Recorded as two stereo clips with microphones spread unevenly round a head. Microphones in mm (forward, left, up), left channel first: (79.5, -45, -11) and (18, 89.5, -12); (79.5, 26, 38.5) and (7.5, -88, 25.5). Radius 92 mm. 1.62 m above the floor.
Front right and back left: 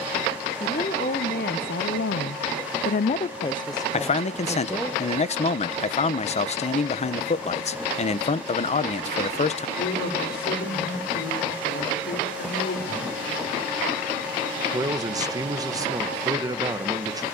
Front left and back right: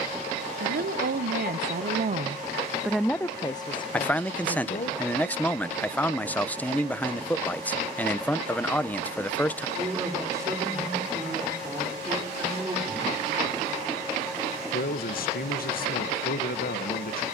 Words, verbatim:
The little old man sat alone, but another place was full. I finally consented, and the next moment I found myself standing behind the footlights and in front of an audience for the first time. Whales and streamers of smoke floated about among the trees.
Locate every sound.
0.6 s a woman speaking: 125° right, 1.8 m; by 4.9 s 15° left, 2.0 m
3.9 s a man speaking: 20° right, 1.2 m
9.8 s a man speaking: 55° right, 5.5 m
14.7 s a man speaking: 50° left, 1.8 m